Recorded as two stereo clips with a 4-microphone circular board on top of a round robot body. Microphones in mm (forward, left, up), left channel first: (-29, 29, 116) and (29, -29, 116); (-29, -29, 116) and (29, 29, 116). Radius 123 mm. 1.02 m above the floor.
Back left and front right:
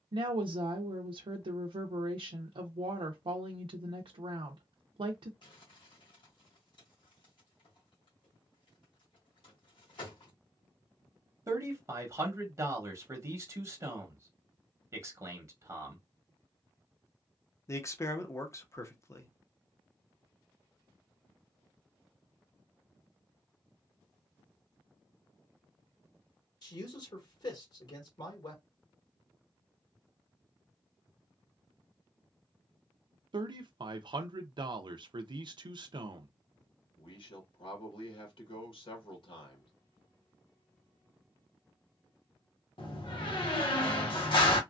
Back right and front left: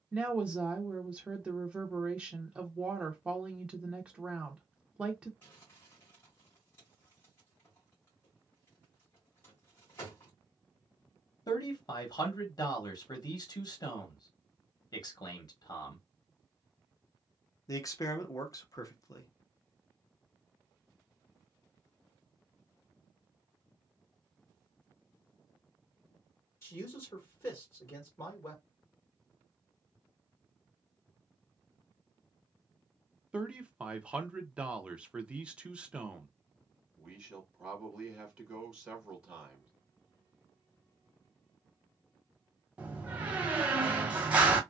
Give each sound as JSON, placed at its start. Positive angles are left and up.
{"t": 0.1, "sound": "a woman speaking", "azimuth_deg": -35, "distance_m": 0.6}
{"t": 5.4, "sound": "crumpling", "azimuth_deg": 165, "distance_m": 1.6}
{"t": 11.5, "sound": "a man speaking", "azimuth_deg": -95, "distance_m": 0.9}
{"t": 17.7, "sound": "a man speaking", "azimuth_deg": -175, "distance_m": 0.9}
{"t": 26.6, "sound": "a man speaking", "azimuth_deg": 170, "distance_m": 1.7}
{"t": 33.3, "sound": "a man speaking", "azimuth_deg": -30, "distance_m": 0.5}
{"t": 37.0, "sound": "a man speaking", "azimuth_deg": 125, "distance_m": 1.4}
{"t": 42.8, "sound": "a door slam", "azimuth_deg": 120, "distance_m": 0.9}